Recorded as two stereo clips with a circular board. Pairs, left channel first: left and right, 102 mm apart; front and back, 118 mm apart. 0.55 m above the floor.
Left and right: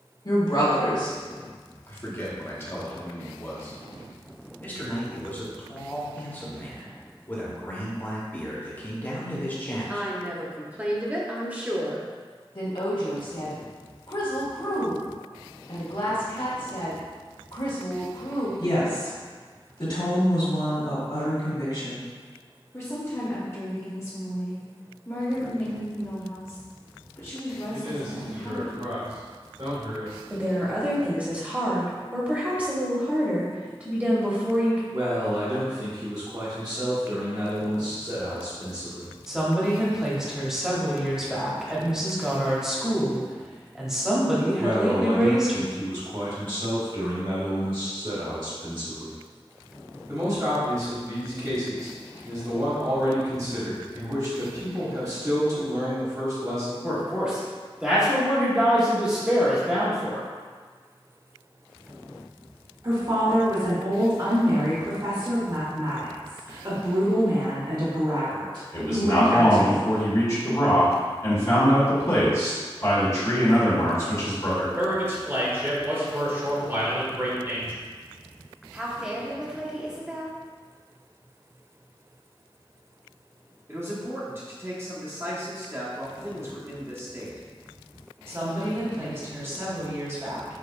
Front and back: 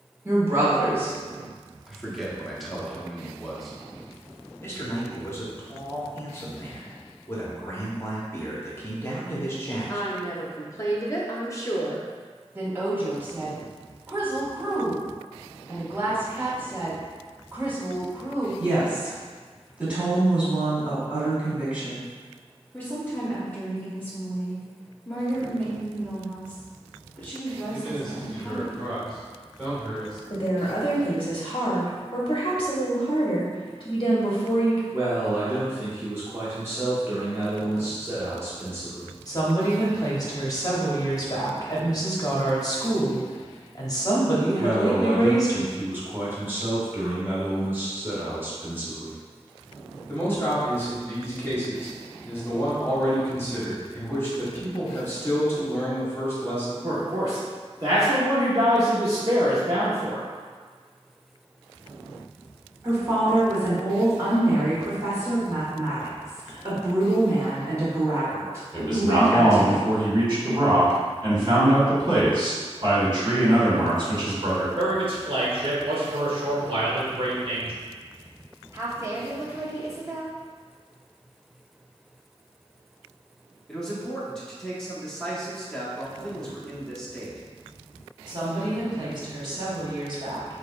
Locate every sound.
0.2 s a woman speaking: 115° left, 1.5 m
1.9 s a man speaking: 90° left, 1.0 m
4.6 s a man speaking: 40° left, 1.0 m
9.9 s a woman speaking: 30° right, 0.8 m
12.6 s a woman speaking: 110° left, 1.3 m
18.6 s a woman speaking: 105° left, 1.9 m
22.7 s a woman speaking: 60° left, 1.1 m
27.7 s a man speaking: 85° right, 1.8 m
30.3 s a woman speaking: 25° right, 0.9 m
34.9 s a man speaking: 120° right, 0.9 m
39.3 s a woman speaking: 10° right, 1.0 m
44.6 s a man speaking: 110° right, 1.6 m
50.1 s a man speaking: 55° right, 1.4 m
56.8 s a man speaking: 160° right, 0.9 m
62.8 s a woman speaking: 120° right, 1.5 m
68.7 s a man speaking: 145° left, 1.7 m
74.8 s a man speaking: 150° right, 1.3 m
78.7 s a woman speaking: 160° right, 0.8 m
83.7 s a man speaking: 80° right, 1.0 m
88.3 s a woman speaking: 145° right, 1.6 m